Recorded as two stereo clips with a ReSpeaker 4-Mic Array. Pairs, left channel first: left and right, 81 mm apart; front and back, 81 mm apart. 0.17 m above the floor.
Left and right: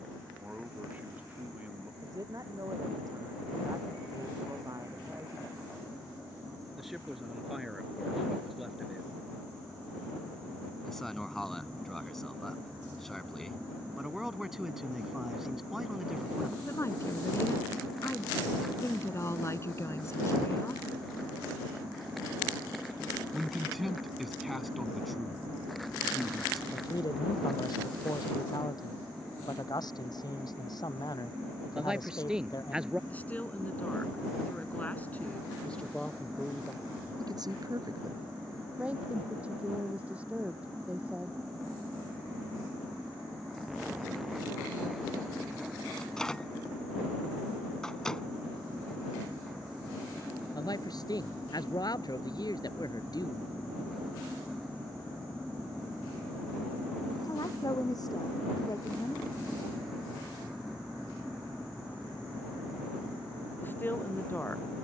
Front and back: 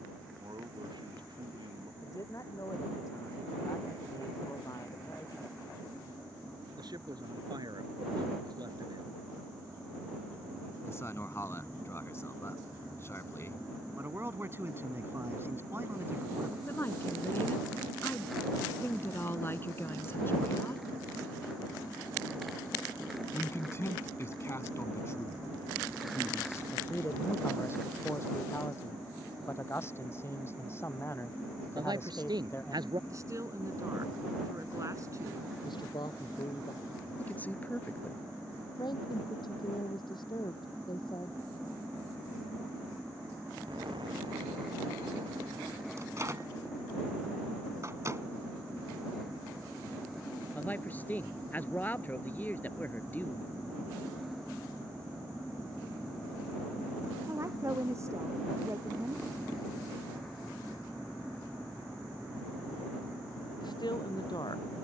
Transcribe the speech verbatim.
Moreover, she was too in love. I did not know it at the time, but I had fears of a violent tragedy. The ship was on fire, of course, what was left of it. I saw Norhala draw herself up, sharply. But a world where two and two make five seems quite on a different level. Never mind, Kimberly. I think that I'll like you going such a way off. When contempt is cast on the truth. The fleeted newcomers would force brutality, but Augustine seems, in some manner, to have escaped their as still in the dark, through a glass tube. Mister Boston breathed out. I could see perfectly. Ray thinks that the air was disturbed, they said. A Viper Sting has robbed her of the years that were her due. Shall I throw in a stone to waken him? Still in the dark.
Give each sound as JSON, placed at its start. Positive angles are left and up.
{"t": 0.4, "sound": "a man speaking", "azimuth_deg": -160}
{"t": 2.0, "sound": "a woman speaking", "azimuth_deg": -45}
{"t": 6.8, "sound": "a man speaking", "azimuth_deg": -175}
{"t": 10.8, "sound": "a man speaking", "azimuth_deg": 10}
{"t": 14.0, "sound": "a man speaking", "azimuth_deg": -170}
{"t": 16.7, "sound": "a woman speaking", "azimuth_deg": 50}
{"t": 23.3, "sound": "a man speaking", "azimuth_deg": 0}
{"t": 26.7, "sound": "a man speaking", "azimuth_deg": 60}
{"t": 31.8, "sound": "a man speaking", "azimuth_deg": -170}
{"t": 33.1, "sound": "a woman speaking", "azimuth_deg": 155}
{"t": 35.6, "sound": "a man speaking", "azimuth_deg": 10}
{"t": 37.2, "sound": "a man speaking", "azimuth_deg": -65}
{"t": 38.8, "sound": "a woman speaking", "azimuth_deg": -15}
{"t": 43.7, "sound": "an explosion", "azimuth_deg": 180}
{"t": 46.0, "sound": "a microwave", "azimuth_deg": 165}
{"t": 50.5, "sound": "a man speaking", "azimuth_deg": 65}
{"t": 57.2, "sound": "a woman speaking", "azimuth_deg": 130}
{"t": 63.6, "sound": "a woman speaking", "azimuth_deg": 25}